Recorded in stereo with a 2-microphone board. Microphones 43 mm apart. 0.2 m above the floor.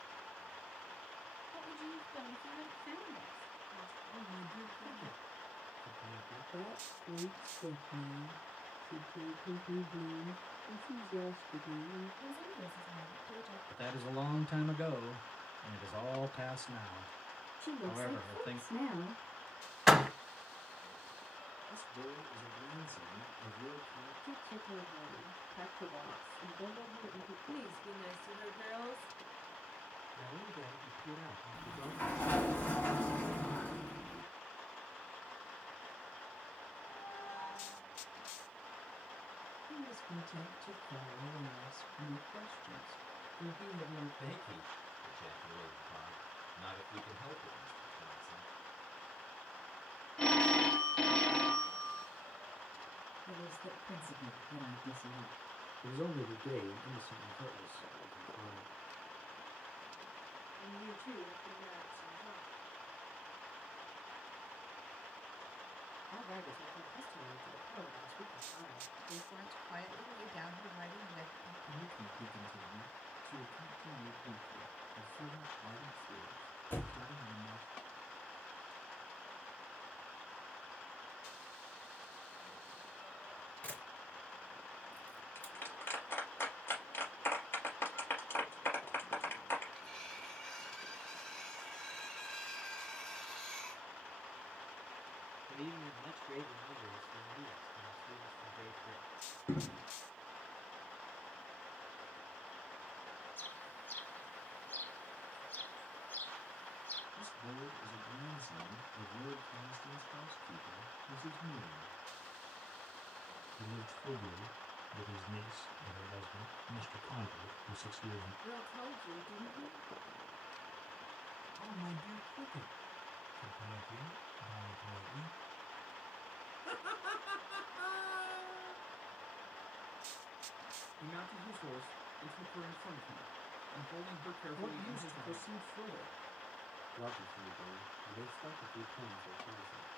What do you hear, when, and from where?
1.5 s a woman speaking: 5° left (ahead or behind), 1.5 m; by 5.1 s 50° left (ahead or behind), 3 m
4.1 s a man speaking: 55° left (ahead or behind), 2 m
6.5 s a woman speaking: 70° left (ahead or behind), 4 m
12.2 s a woman speaking: 15° right (ahead or behind), 1.2 m
13.7 s a man speaking: 20° left (ahead or behind), 1.1 m
17.6 s a woman speaking: 60° left (ahead or behind), 2.5 m
19.9 s a door slam: 5° right (ahead or behind), 0.7 m
21.7 s a man speaking: 50° left (ahead or behind), 2 m
24.2 s a woman speaking: 55° left (ahead or behind), 2.5 m
27.5 s a woman speaking: 10° left (ahead or behind), 1.2 m
30.2 s a man speaking: 20° right (ahead or behind), 1.3 m
31.5 s a sliding door: 50° left (ahead or behind), 1.4 m
36.8 s a squeak: 75° left (ahead or behind), 3.5 m
39.7 s a woman speaking: 20° left (ahead or behind), 1.6 m
44.2 s a man speaking: 20° left (ahead or behind), 1.8 m
50.2 s a phone ringing: 20° left (ahead or behind), 0.5 m
53.3 s a woman speaking: 65° left (ahead or behind), 4 m
55.8 s a man speaking: 40° left (ahead or behind), 1.9 m
60.6 s a woman speaking: 65° left (ahead or behind), 3 m
66.1 s a man speaking: 65° left (ahead or behind), 3.5 m
69.3 s a woman speaking: centre (ahead or behind), 1.3 m
71.6 s a man speaking: 60° left (ahead or behind), 3 m
76.7 s a door slam: 55° left (ahead or behind), 1.8 m
83.6 s a camera shutter: 45° left (ahead or behind), 2 m
85.3 s a clap: 75° left (ahead or behind), 3 m
89.8 s cutlery clinking: 15° left (ahead or behind), 1.2 m
95.5 s a man speaking: 25° right (ahead or behind), 1.1 m
99.5 s an explosion: 80° left, 3.5 m
103.4 s a bird: 45° left (ahead or behind), 0.7 m
107.2 s a man speaking: 45° left (ahead or behind), 2.5 m
113.6 s a man speaking: 10° right (ahead or behind), 1.3 m
118.4 s a woman speaking: 45° left (ahead or behind), 2.5 m
121.6 s a man speaking: 5° left (ahead or behind), 1.4 m
126.7 s laughter: 55° left (ahead or behind), 2.5 m
131.0 s a man speaking: 50° left (ahead or behind), 2 m
134.6 s a woman speaking: 70° left (ahead or behind), 4 m
137.0 s a man speaking: 60° left (ahead or behind), 2.5 m